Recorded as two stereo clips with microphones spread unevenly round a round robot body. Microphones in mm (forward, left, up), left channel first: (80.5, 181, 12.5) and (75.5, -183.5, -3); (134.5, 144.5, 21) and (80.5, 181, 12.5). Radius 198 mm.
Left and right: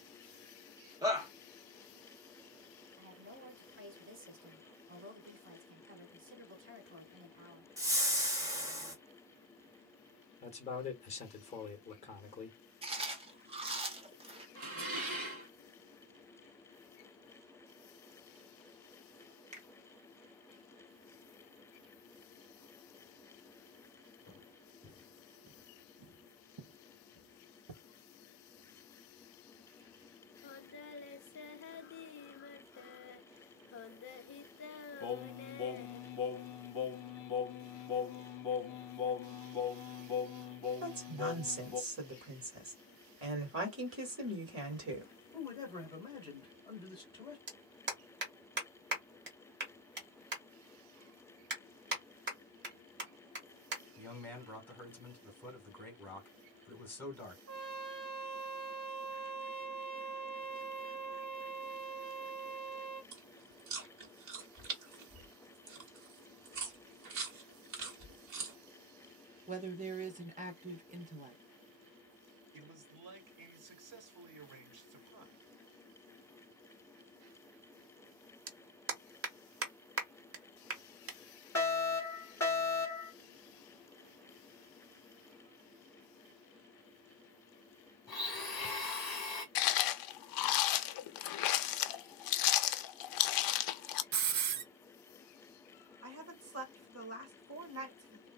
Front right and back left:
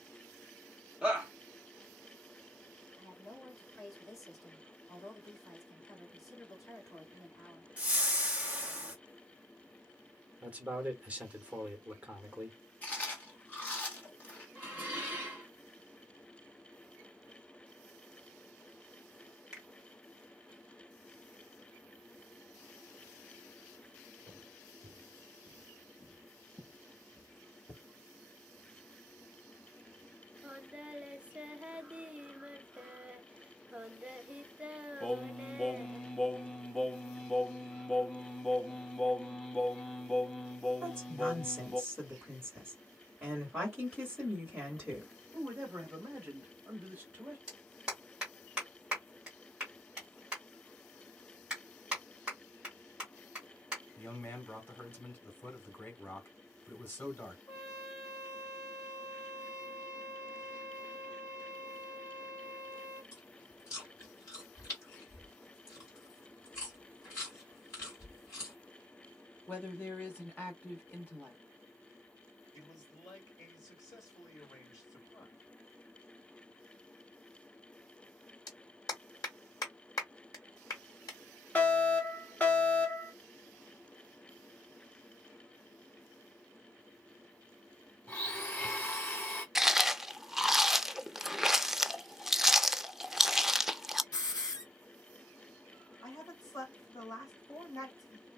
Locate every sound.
1.0 s a shout: 160° right, 0.8 m
3.0 s a woman speaking: 60° right, 1.8 m
7.8 s a whoosh: 160° right, 0.6 m
10.4 s a man speaking: 150° left, 1.0 m
12.8 s chewing: 65° right, 0.8 m
14.6 s dishes clattering: 120° right, 0.7 m
19.5 s a finger snap: 140° right, 0.9 m
24.3 s footsteps: 150° left, 0.8 m; by 27.8 s 75° right, 1.2 m
30.4 s singing: 110° left, 0.5 m
35.0 s singing: 50° left, 0.8 m
40.8 s a woman speaking: 130° right, 1.4 m
45.3 s a man speaking: 160° left, 1.4 m
47.5 s a clap: 140° right, 0.9 m
54.0 s a man speaking: 5° left, 1.6 m
57.5 s a trumpet: 75° right, 1.7 m
63.1 s chewing: 80° right, 1.3 m
69.5 s a woman speaking: 75° right, 0.8 m
72.5 s a man speaking: 80° right, 1.5 m
78.5 s a clap: 50° right, 0.9 m
81.5 s a fire alarm: 10° left, 2.5 m
88.1 s a blender: 15° left, 1.6 m
89.5 s chewing: 65° left, 0.5 m
94.1 s a hiss: 60° right, 0.7 m
96.0 s a woman speaking: 55° right, 1.2 m